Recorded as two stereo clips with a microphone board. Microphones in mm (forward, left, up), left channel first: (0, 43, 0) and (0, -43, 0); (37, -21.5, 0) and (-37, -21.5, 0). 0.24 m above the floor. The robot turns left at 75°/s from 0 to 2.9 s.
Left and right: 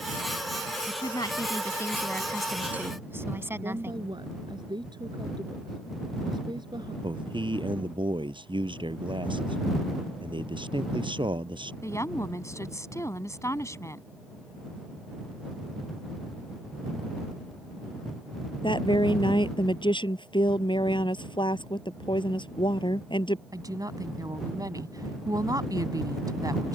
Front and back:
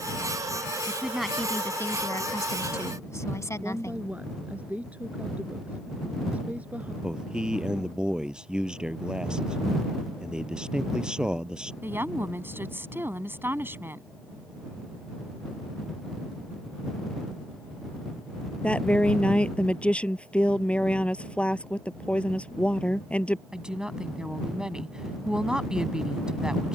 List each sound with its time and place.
0.9 s a woman speaking: 115° left; by 4.1 s 35° right
3.6 s a woman speaking: 110° right
7.0 s a man speaking: 100° right
11.8 s a woman speaking: 130° left
18.6 s a woman speaking: 75° left
23.5 s a woman speaking: 105° right